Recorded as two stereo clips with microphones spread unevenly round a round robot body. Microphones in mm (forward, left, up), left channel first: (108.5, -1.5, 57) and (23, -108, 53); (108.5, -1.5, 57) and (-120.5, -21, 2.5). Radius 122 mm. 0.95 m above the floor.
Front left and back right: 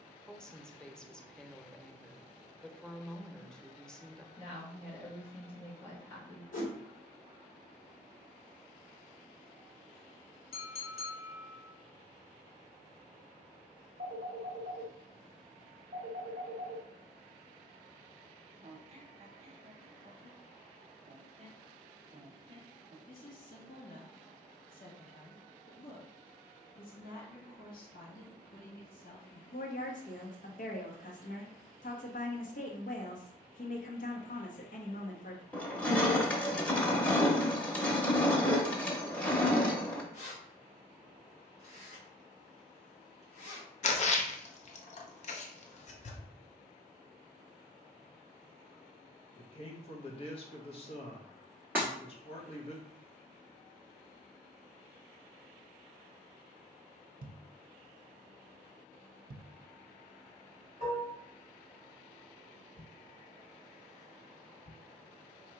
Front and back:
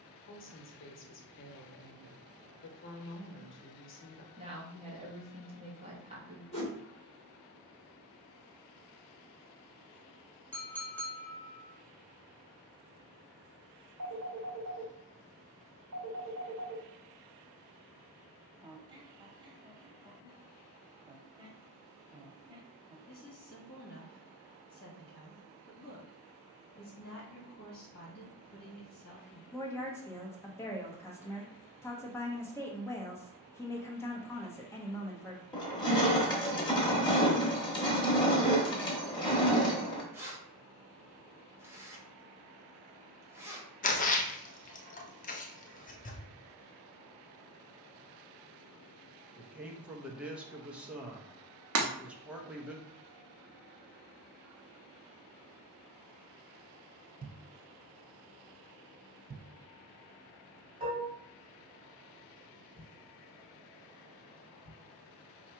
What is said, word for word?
Paulson's face was pale and even, but for a moment or two he seemed up. Now he had everything to make life happy. This is simple enough, said the Count. But look, is that your correspondent putting itself in... Lord Yardsfield, a very old customer, talks of buying an estate in Wales. He may come down upon us at any moment for... It came from the disk of the sun. It was partly visible.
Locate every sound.
0.3 s a woman speaking: 35° right, 0.9 m
4.4 s a woman speaking: 130° left, 1.4 m
6.5 s a whoosh: 75° left, 2.0 m
10.5 s a clink: 85° left, 0.6 m
14.0 s a phone ringing: straight behind, 1.4 m
18.6 s a squeak: 95° right, 0.7 m
23.1 s a woman speaking: 60° left, 1.8 m
29.5 s a woman speaking: 85° left, 1.0 m
35.5 s crushing: 15° right, 0.8 m
40.1 s keys jangling: 105° left, 0.9 m
43.8 s a splash: 65° left, 0.7 m
49.4 s a man speaking: 105° left, 0.8 m
51.8 s breaking glass: 150° left, 0.8 m
57.2 s a thud: 115° right, 0.6 m
60.8 s dishes clattering: 115° left, 2.5 m
62.8 s a thud: 115° left, 2.5 m